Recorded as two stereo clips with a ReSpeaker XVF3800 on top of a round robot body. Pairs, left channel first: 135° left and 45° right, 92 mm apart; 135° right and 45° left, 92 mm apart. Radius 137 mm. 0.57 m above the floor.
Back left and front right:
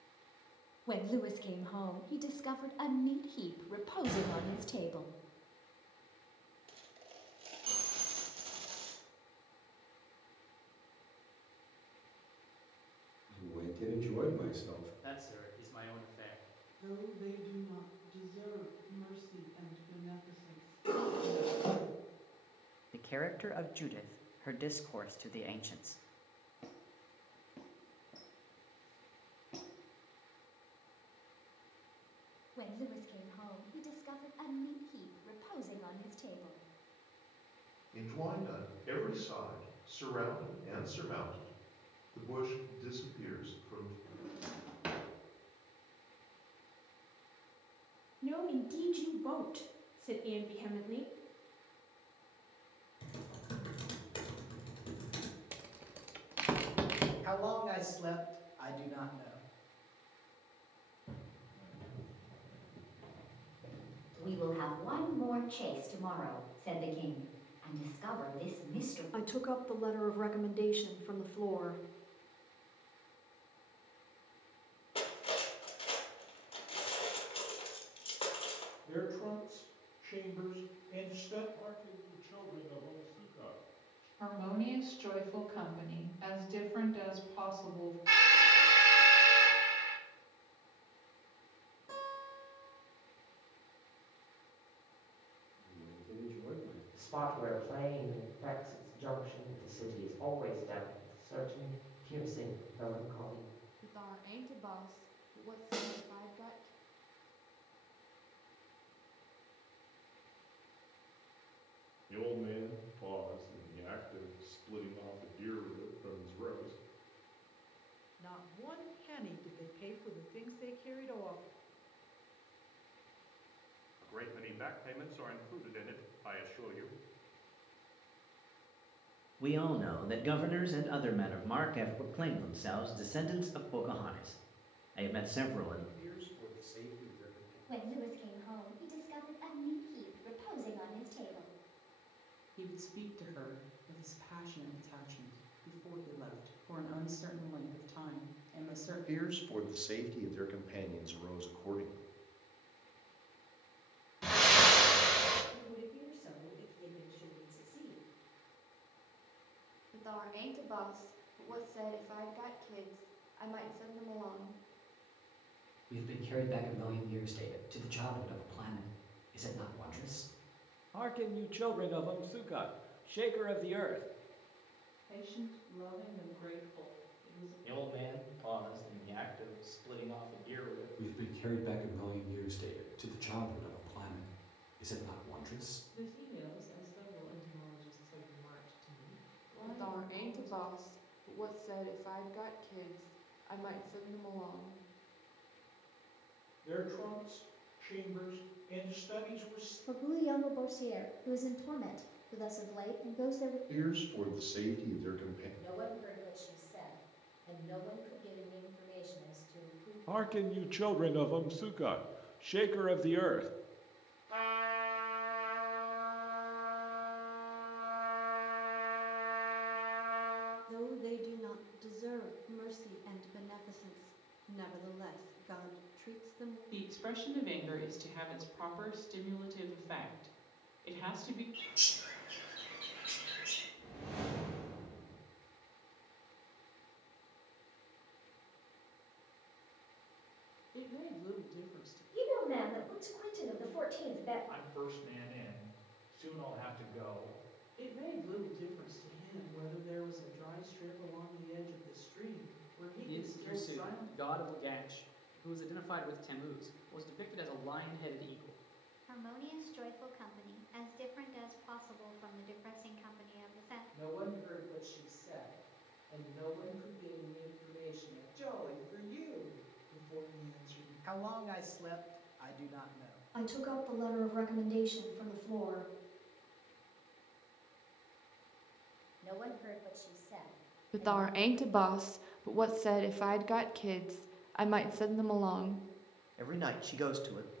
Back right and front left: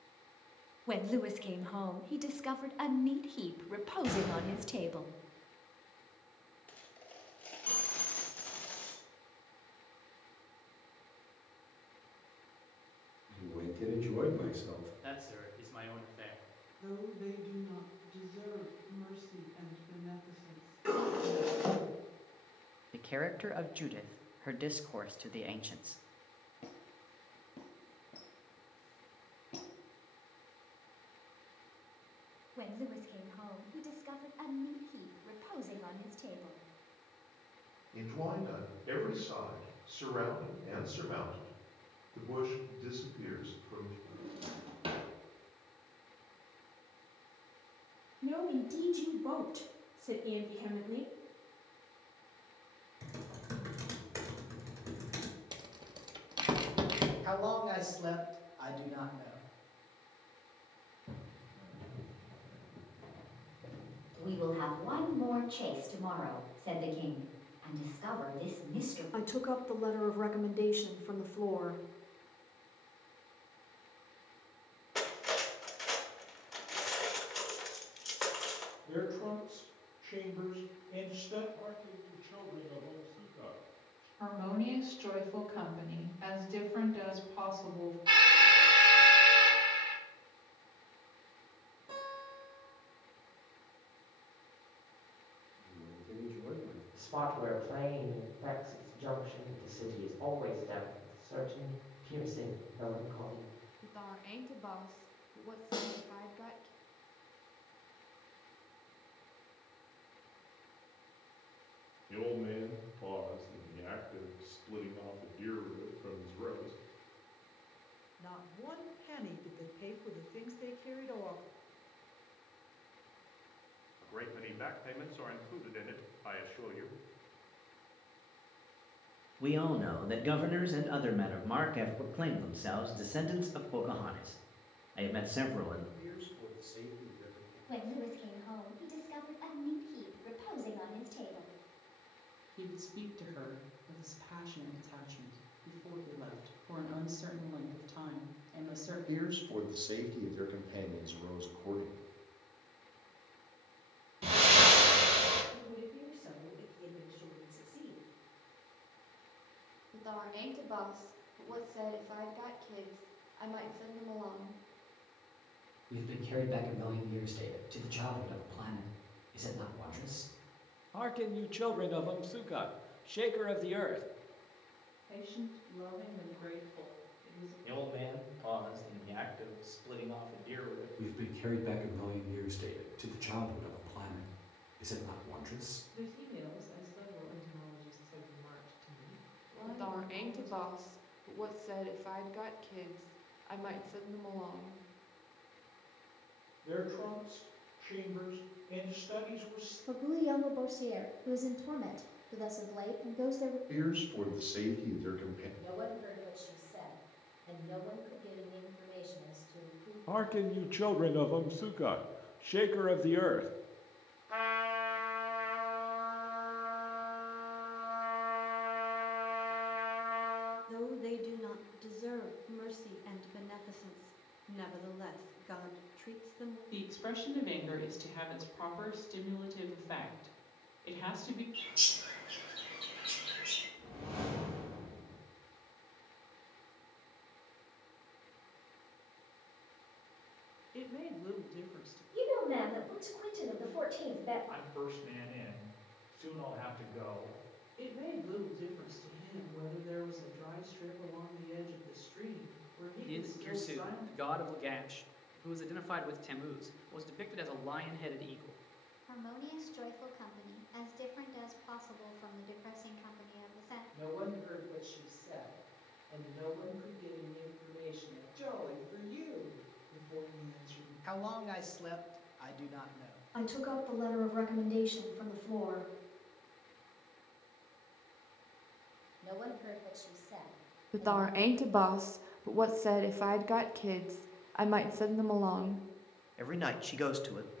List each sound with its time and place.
0.9 s a woman speaking: 125° left, 0.9 m
4.0 s an explosion: 40° right, 2 m
6.7 s a dropped coin: 60° right, 0.6 m
13.3 s a man speaking: 20° right, 2.5 m
15.0 s a man speaking: 110° left, 1.1 m
16.8 s a woman speaking: 35° right, 1.5 m
20.9 s a bird: 120° left, 1.9 m
22.9 s a man speaking: 100° left, 0.6 m
26.6 s a squeak: 135° right, 0.8 m
32.6 s a woman speaking: 95° left, 1.1 m
37.9 s a man speaking: 50° left, 2 m
44.0 s a drawer: 30° left, 0.9 m
48.2 s a woman speaking: 25° left, 1.2 m
53.0 s typing on a keyboard: 100° left, 1.0 m
55.5 s a rattle: 20° left, 0.8 m
57.2 s a man speaking: 15° left, 1.9 m
61.1 s footsteps: 30° left, 1.6 m; by 65.2 s 75° right, 1.6 m
64.2 s a woman speaking: 60° left, 3 m
69.1 s a woman speaking: 170° right, 0.9 m
75.0 s cutlery clinking: 135° left, 0.9 m
78.8 s a man speaking: 10° left, 2.0 m
81.5 s a man speaking: 80° left, 2.5 m
84.2 s a woman speaking: 15° right, 3 m
88.1 s an alarm: 10° left, 1.3 m
91.9 s a guitar: 10° left, 2 m
95.6 s a man speaking: 25° right, 1.8 m
96.9 s a woman speaking: 25° left, 2.5 m
103.8 s a woman speaking: 60° right, 0.9 m
105.7 s a snare drum: 135° right, 1.0 m
112.1 s a man speaking: 50° right, 1.6 m
118.2 s a woman speaking: 170° right, 1.0 m
124.0 s a man speaking: 85° right, 1.3 m
129.4 s a man speaking: 5° left, 1.0 m
136.0 s a man speaking: 25° left, 2.5 m
137.7 s a woman speaking: 85° right, 2 m
142.6 s a woman speaking: 10° left, 1.5 m
149.1 s a man speaking: 35° left, 1.1 m
154.2 s breathing: 50° left, 0.5 m
155.5 s a woman speaking: 70° left, 2 m
159.9 s a woman speaking: 10° left, 1.4 m
165.9 s a man speaking: 35° left, 2 m
170.9 s a man speaking: 65° right, 0.9 m
175.1 s a woman speaking: 15° right, 2.5 m
177.6 s a man speaking: 10° right, 1.7 m
181.0 s a man speaking: 90° left, 2 m
185.9 s a woman speaking: 90° left, 2 m
189.7 s a woman speaking: 135° left, 1.2 m
196.6 s a man speaking: 65° left, 2.5 m
199.9 s a woman speaking: 85° left, 0.9 m
203.7 s a man speaking: 30° right, 2 m
205.6 s a woman speaking: 50° left, 2 m
210.1 s a man speaking: 125° right, 0.6 m
214.3 s a trumpet: 30° right, 1.3 m
220.7 s a woman speaking: 60° right, 1.2 m
226.7 s a woman speaking: 85° right, 1.7 m
231.5 s a bird: 25° left, 2 m
233.8 s a whoosh: 45° left, 3 m
240.7 s a woman speaking: 150° left, 0.9 m
242.1 s a woman speaking: 60° left, 2.5 m
244.5 s a man speaking: 20° right, 2.5 m
247.8 s a woman speaking: 15° right, 3 m
253.1 s a man speaking: 140° left, 0.9 m
259.1 s a woman speaking: 110° right, 1.2 m
263.9 s a woman speaking: 15° left, 2.5 m
268.4 s a woman speaking: 10° left, 3 m
271.0 s a man speaking: 60° right, 1.0 m
273.3 s a woman speaking: 60° right, 2 m
279.2 s a woman speaking: 10° left, 1.1 m
280.9 s a woman speaking: 30° left, 0.6 m
286.4 s a man speaking: 50° right, 0.9 m